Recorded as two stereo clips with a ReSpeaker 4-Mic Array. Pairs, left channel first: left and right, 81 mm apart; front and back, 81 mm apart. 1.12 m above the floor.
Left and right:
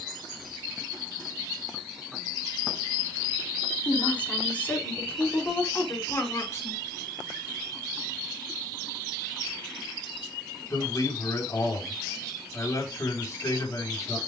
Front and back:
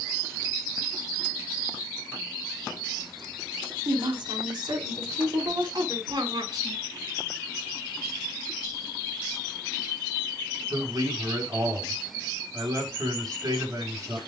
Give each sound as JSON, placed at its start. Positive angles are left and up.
{"t": 3.9, "sound": "a woman speaking", "azimuth_deg": 165, "distance_m": 3.0}
{"t": 10.7, "sound": "a man speaking", "azimuth_deg": 140, "distance_m": 4.0}